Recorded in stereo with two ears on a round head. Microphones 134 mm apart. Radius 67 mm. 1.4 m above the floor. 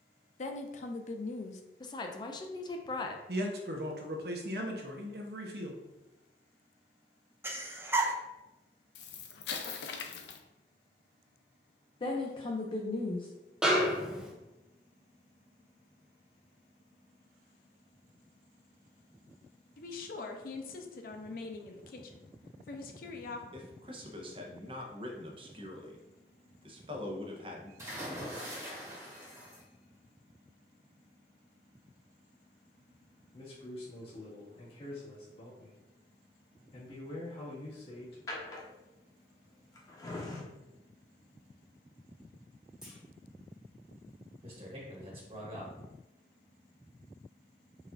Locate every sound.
0.4 s a woman speaking: 50° left (ahead or behind), 0.5 m
1.8 s a woman speaking: 30° left (ahead or behind), 0.5 m
3.3 s a man speaking: 75° right (ahead or behind), 0.9 m
7.4 s breathing: 15° right (ahead or behind), 0.5 m
8.9 s an explosion: 85° left, 0.6 m
12.0 s a woman speaking: 35° left (ahead or behind), 0.5 m
13.6 s a snare drum: 5° right (ahead or behind), 0.7 m
19.8 s a woman speaking: 65° left (ahead or behind), 0.7 m
23.5 s a man speaking: 35° right (ahead or behind), 0.9 m
27.8 s a splash: 20° right (ahead or behind), 2.5 m
33.3 s a man speaking: 40° left (ahead or behind), 1.9 m
38.3 s a drawer: 25° left (ahead or behind), 1.0 m
42.8 s a clunk: 5° right (ahead or behind), 1.4 m
44.4 s a man speaking: 35° right (ahead or behind), 1.4 m